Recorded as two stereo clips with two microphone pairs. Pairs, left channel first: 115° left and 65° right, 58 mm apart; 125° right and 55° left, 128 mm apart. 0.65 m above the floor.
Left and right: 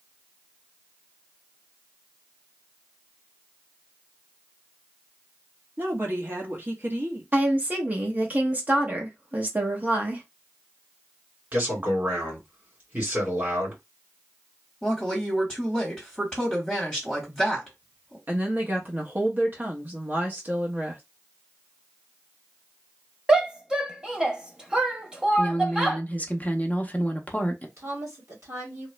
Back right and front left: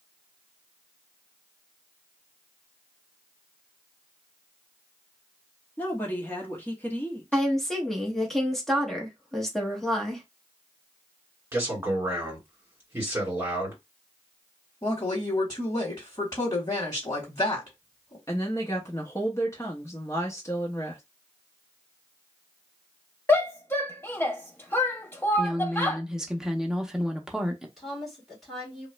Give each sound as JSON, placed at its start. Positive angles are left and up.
{"t": 5.8, "sound": "a woman speaking", "azimuth_deg": -65, "distance_m": 1.1}
{"t": 7.3, "sound": "a woman speaking", "azimuth_deg": -50, "distance_m": 0.8}
{"t": 11.5, "sound": "a man speaking", "azimuth_deg": -15, "distance_m": 2.0}
{"t": 14.8, "sound": "a woman speaking", "azimuth_deg": -165, "distance_m": 1.1}
{"t": 18.3, "sound": "a woman speaking", "azimuth_deg": -90, "distance_m": 0.7}
{"t": 23.3, "sound": "a shout", "azimuth_deg": -120, "distance_m": 0.7}
{"t": 25.4, "sound": "a woman speaking", "azimuth_deg": 140, "distance_m": 0.6}
{"t": 27.8, "sound": "a woman speaking", "azimuth_deg": -40, "distance_m": 1.5}